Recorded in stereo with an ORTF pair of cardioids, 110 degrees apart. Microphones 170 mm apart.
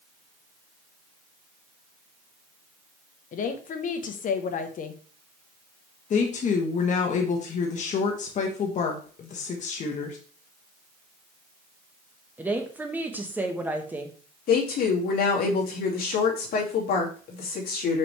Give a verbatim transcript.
It ain't for me to say what I think. They too were now able to hear the short, spiteful bark of the six-shooters. It ain't for me to say what I think. They too were now able to hear the short, spiteful bark of the six-shooters.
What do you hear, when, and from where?
3.3 s a woman speaking: 50° left, 1.2 m
6.1 s a woman speaking: 50° left, 1.3 m
12.4 s a woman speaking: 10° right, 1.4 m
14.5 s a woman speaking: 65° left, 2.5 m